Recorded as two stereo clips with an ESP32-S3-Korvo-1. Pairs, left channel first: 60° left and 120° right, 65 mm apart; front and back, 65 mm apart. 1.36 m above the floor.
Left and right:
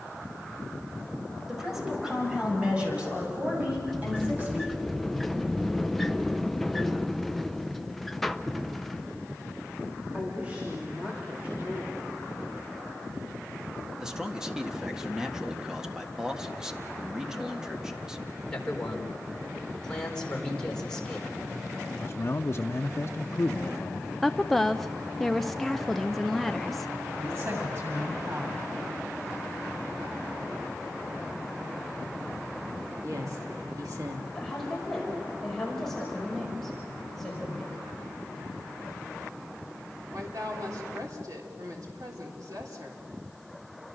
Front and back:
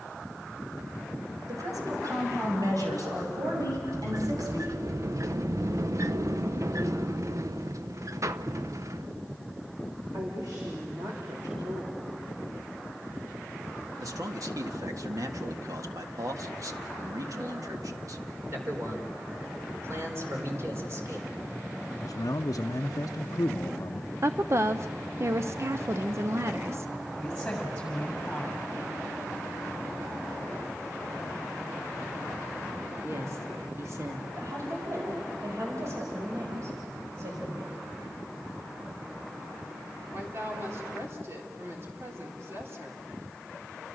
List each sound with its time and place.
1.5 s a woman speaking: 155° left, 6.5 m; by 4.7 s straight behind, 9.5 m
3.7 s a sliding door: 150° left, 0.7 m
10.1 s a woman speaking: 175° left, 3.5 m
14.0 s a man speaking: 160° left, 1.7 m
18.5 s a man speaking: 140° left, 4 m
22.0 s a man speaking: 15° left, 0.5 m
24.2 s a woman speaking: 145° left, 0.5 m
27.2 s a man speaking: 75° right, 7.5 m
33.0 s a woman speaking: 140° right, 2.5 m
34.4 s a woman speaking: 145° left, 5.5 m
40.1 s a woman speaking: 135° right, 3.5 m